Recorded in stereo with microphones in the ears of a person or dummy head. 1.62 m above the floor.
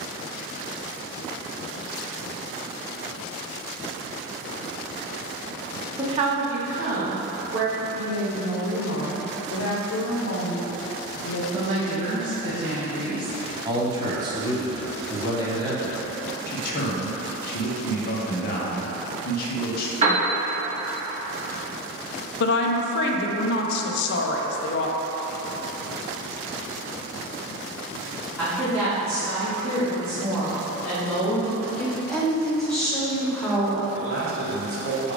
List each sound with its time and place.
6.0 s a woman speaking: 35° right (ahead or behind), 0.7 m; by 7.8 s 70° right (ahead or behind), 2 m
8.0 s a woman speaking: 90° left, 0.8 m
11.5 s a woman speaking: 70° right (ahead or behind), 1.9 m
13.7 s a man speaking: 20° right (ahead or behind), 1.2 m
16.5 s a man speaking: 60° left (ahead or behind), 0.9 m
20.0 s a piano: 45° right (ahead or behind), 1.7 m
22.4 s a woman speaking: 65° left (ahead or behind), 0.5 m
28.4 s a woman speaking: 20° right (ahead or behind), 1.9 m
31.6 s a woman speaking: 5° right (ahead or behind), 1.1 m
34.0 s a man speaking: 85° right, 1.2 m